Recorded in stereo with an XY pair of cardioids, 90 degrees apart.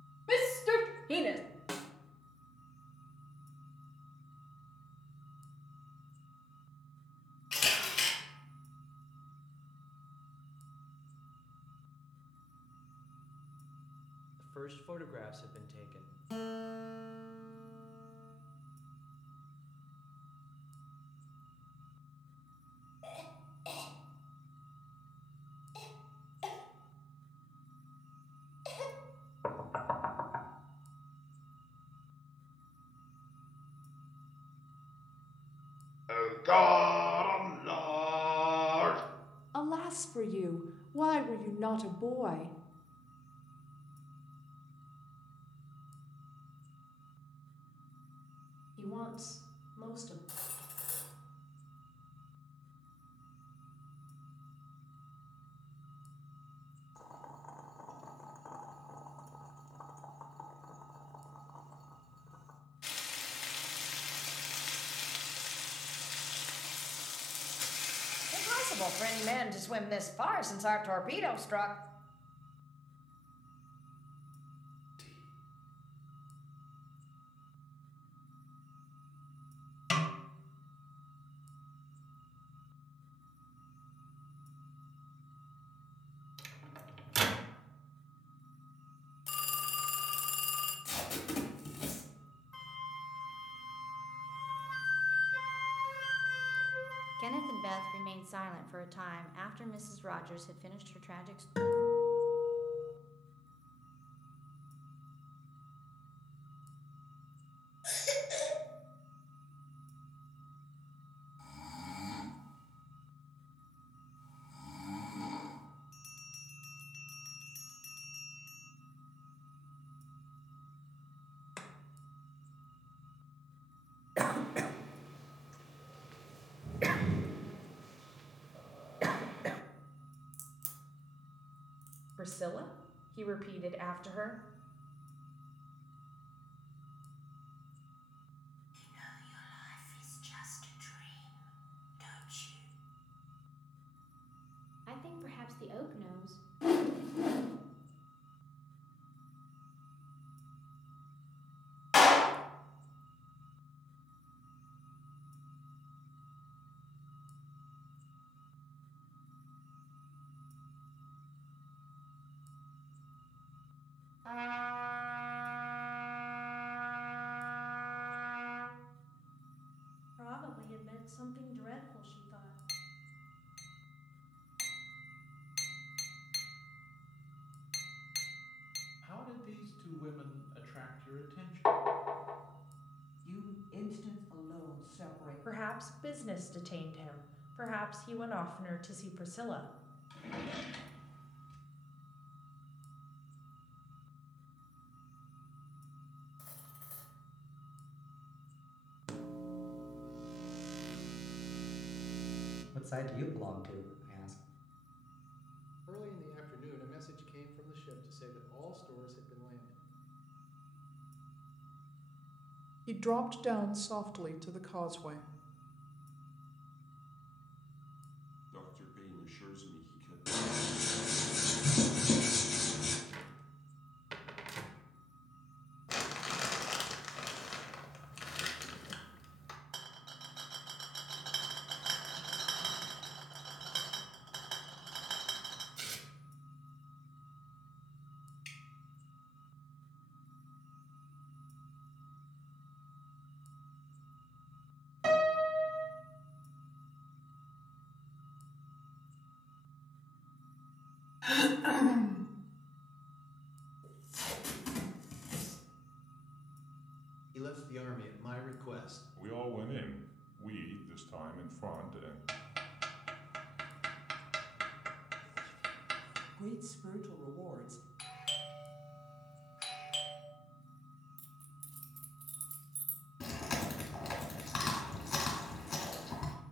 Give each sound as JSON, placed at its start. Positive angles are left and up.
{"t": 0.3, "sound": "a shout", "azimuth_deg": 65, "distance_m": 0.8}
{"t": 1.7, "sound": "a snare drum", "azimuth_deg": 5, "distance_m": 0.5}
{"t": 7.5, "sound": "a camera shutter", "azimuth_deg": 65, "distance_m": 1.3}
{"t": 14.4, "sound": "a man speaking", "azimuth_deg": 35, "distance_m": 0.6}
{"t": 16.3, "sound": "a guitar", "azimuth_deg": 35, "distance_m": 1.0}
{"t": 23.0, "sound": "a cough", "azimuth_deg": 60, "distance_m": 1.2}
{"t": 29.4, "sound": "knocking", "azimuth_deg": 25, "distance_m": 0.6}
{"t": 36.1, "sound": "singing", "azimuth_deg": 50, "distance_m": 0.7}
{"t": 39.5, "sound": "a woman speaking", "azimuth_deg": 35, "distance_m": 0.5}
{"t": 48.8, "sound": "a woman speaking", "azimuth_deg": 60, "distance_m": 1.2}
{"t": 50.3, "sound": "cutlery clinking", "azimuth_deg": 55, "distance_m": 1.4}
{"t": 57.0, "sound": "boiling", "azimuth_deg": 40, "distance_m": 0.7}
{"t": 62.8, "sound": "frying", "azimuth_deg": 70, "distance_m": 0.5}
{"t": 68.3, "sound": "a woman speaking", "azimuth_deg": 15, "distance_m": 0.6}
{"t": 75.0, "sound": "whispering", "azimuth_deg": 60, "distance_m": 0.8}
{"t": 79.9, "sound": "a snare drum", "azimuth_deg": 45, "distance_m": 0.9}
{"t": 86.4, "sound": "a microwave", "azimuth_deg": -60, "distance_m": 0.5}
{"t": 89.3, "sound": "a phone ringing", "azimuth_deg": 65, "distance_m": 0.5}
{"t": 90.8, "sound": "tape being pulled", "azimuth_deg": 65, "distance_m": 1.4}
{"t": 92.5, "sound": "a flute", "azimuth_deg": 20, "distance_m": 0.6}
{"t": 97.2, "sound": "a woman speaking", "azimuth_deg": -10, "distance_m": 0.5}
{"t": 101.6, "sound": "a guitar", "azimuth_deg": 40, "distance_m": 0.7}
{"t": 107.8, "sound": "a baby crying", "azimuth_deg": 70, "distance_m": 1.1}
{"t": 111.4, "sound": "snoring", "azimuth_deg": 70, "distance_m": 1.1}
{"t": 115.9, "sound": "a bell", "azimuth_deg": 45, "distance_m": 1.0}
{"t": 121.6, "sound": "chopping", "azimuth_deg": 45, "distance_m": 0.8}
{"t": 124.2, "sound": "a cough", "azimuth_deg": -30, "distance_m": 0.5}
{"t": 130.3, "sound": "a crack", "azimuth_deg": -70, "distance_m": 0.8}
{"t": 132.2, "sound": "a woman speaking", "azimuth_deg": -25, "distance_m": 0.5}
{"t": 138.7, "sound": "whispering", "azimuth_deg": 55, "distance_m": 1.2}
{"t": 144.9, "sound": "a woman speaking", "azimuth_deg": -65, "distance_m": 0.7}
{"t": 146.6, "sound": "a whoosh", "azimuth_deg": 55, "distance_m": 0.7}
{"t": 151.9, "sound": "a clap", "azimuth_deg": 60, "distance_m": 1.4}
{"t": 164.2, "sound": "a trumpet", "azimuth_deg": -55, "distance_m": 0.8}
{"t": 170.2, "sound": "a woman speaking", "azimuth_deg": 50, "distance_m": 1.0}
{"t": 172.7, "sound": "a clink", "azimuth_deg": 40, "distance_m": 0.9}
{"t": 179.0, "sound": "a man speaking", "azimuth_deg": 65, "distance_m": 1.4}
{"t": 181.7, "sound": "tapping", "azimuth_deg": 55, "distance_m": 0.6}
{"t": 183.2, "sound": "a woman speaking", "azimuth_deg": 50, "distance_m": 1.1}
{"t": 185.4, "sound": "a woman speaking", "azimuth_deg": 30, "distance_m": 0.7}
{"t": 190.1, "sound": "a drawer", "azimuth_deg": 55, "distance_m": 1.3}
{"t": 196.4, "sound": "cutlery clinking", "azimuth_deg": 65, "distance_m": 1.4}
{"t": 199.1, "sound": "a microwave", "azimuth_deg": -55, "distance_m": 0.6}
{"t": 202.7, "sound": "a man speaking", "azimuth_deg": 55, "distance_m": 1.2}
{"t": 205.9, "sound": "a man speaking", "azimuth_deg": 60, "distance_m": 0.9}
{"t": 212.9, "sound": "a woman speaking", "azimuth_deg": -20, "distance_m": 0.5}
{"t": 218.5, "sound": "a man speaking", "azimuth_deg": 45, "distance_m": 1.1}
{"t": 220.3, "sound": "scissors", "azimuth_deg": 50, "distance_m": 1.4}
{"t": 223.1, "sound": "a cupboard door", "azimuth_deg": -40, "distance_m": 0.5}
{"t": 225.9, "sound": "crumpling", "azimuth_deg": 45, "distance_m": 0.9}
{"t": 229.7, "sound": "a rattle", "azimuth_deg": -60, "distance_m": 0.7}
{"t": 235.8, "sound": "tearing paper", "azimuth_deg": -55, "distance_m": 0.7}
{"t": 238.4, "sound": "dripping", "azimuth_deg": 50, "distance_m": 1.2}
{"t": 245.0, "sound": "a piano", "azimuth_deg": -65, "distance_m": 0.9}
{"t": 251.2, "sound": "throat clearing", "azimuth_deg": 25, "distance_m": 0.7}
{"t": 253.8, "sound": "tape being pulled", "azimuth_deg": 55, "distance_m": 1.5}
{"t": 257.3, "sound": "a man speaking", "azimuth_deg": 65, "distance_m": 1.1}
{"t": 259.2, "sound": "a man speaking", "azimuth_deg": -60, "distance_m": 0.7}
{"t": 262.3, "sound": "ticking", "azimuth_deg": -40, "distance_m": 0.6}
{"t": 266.4, "sound": "a woman speaking", "azimuth_deg": -70, "distance_m": 0.9}
{"t": 268.0, "sound": "a doorbell", "azimuth_deg": 45, "distance_m": 1.2}
{"t": 271.2, "sound": "keys jangling", "azimuth_deg": -50, "distance_m": 0.8}
{"t": 273.2, "sound": "chewing", "azimuth_deg": 55, "distance_m": 1.5}